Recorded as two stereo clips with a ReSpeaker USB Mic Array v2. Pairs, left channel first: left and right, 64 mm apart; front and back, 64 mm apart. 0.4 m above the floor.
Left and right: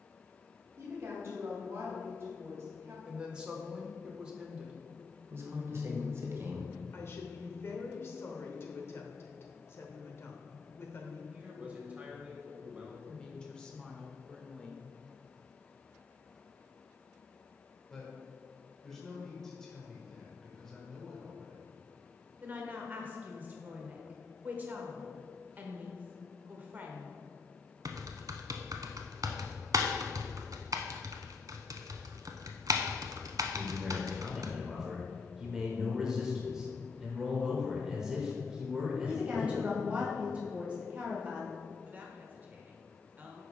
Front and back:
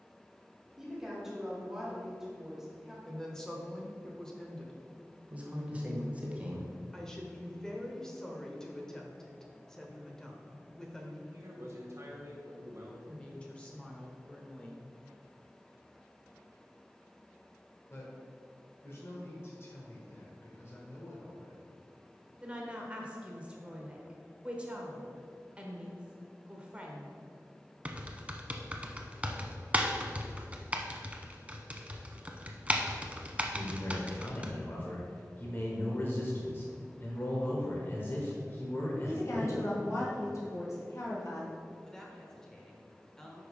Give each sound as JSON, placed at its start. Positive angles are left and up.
{"t": 0.8, "sound": "a woman speaking", "azimuth_deg": -100, "distance_m": 1.5}
{"t": 3.0, "sound": "a woman speaking", "azimuth_deg": -60, "distance_m": 0.8}
{"t": 5.3, "sound": "a man speaking", "azimuth_deg": -120, "distance_m": 1.2}
{"t": 6.9, "sound": "a woman speaking", "azimuth_deg": 75, "distance_m": 1.0}
{"t": 11.3, "sound": "a man speaking", "azimuth_deg": -150, "distance_m": 1.6}
{"t": 13.0, "sound": "a woman speaking", "azimuth_deg": 35, "distance_m": 0.9}
{"t": 17.9, "sound": "a man speaking", "azimuth_deg": 10, "distance_m": 1.3}
{"t": 22.4, "sound": "a woman speaking", "azimuth_deg": -125, "distance_m": 1.0}
{"t": 27.9, "sound": "typing on a keyboard", "azimuth_deg": -110, "distance_m": 0.6}
{"t": 33.5, "sound": "a man speaking", "azimuth_deg": -20, "distance_m": 1.1}
{"t": 39.0, "sound": "a woman speaking", "azimuth_deg": -25, "distance_m": 2.0}
{"t": 41.8, "sound": "a woman speaking", "azimuth_deg": -75, "distance_m": 1.1}